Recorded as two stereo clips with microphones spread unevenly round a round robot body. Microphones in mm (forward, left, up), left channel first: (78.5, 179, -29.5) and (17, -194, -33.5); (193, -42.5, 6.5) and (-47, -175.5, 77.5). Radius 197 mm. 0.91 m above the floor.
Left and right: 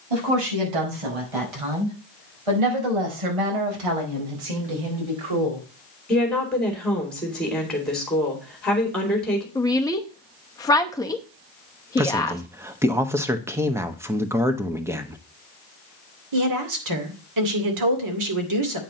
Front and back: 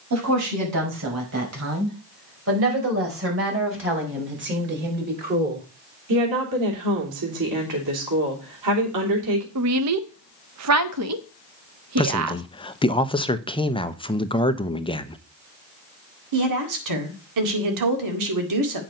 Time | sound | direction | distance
0.1 | a woman speaking | 130° right | 7 m
6.1 | a woman speaking | 170° left | 3 m
9.6 | a woman speaking | 160° left | 0.6 m
12.0 | a man speaking | 20° right | 1.0 m
16.3 | a woman speaking | 145° right | 2.5 m